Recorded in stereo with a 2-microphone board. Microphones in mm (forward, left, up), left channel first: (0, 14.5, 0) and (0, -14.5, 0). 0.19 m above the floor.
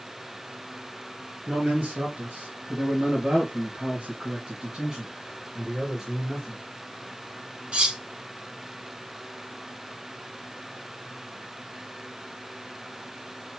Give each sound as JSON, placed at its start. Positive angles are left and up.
{"t": 1.5, "sound": "a man speaking", "side_deg": -55, "distance_m": 2.5}
{"t": 7.7, "sound": "cutlery clinking", "side_deg": -35, "distance_m": 1.0}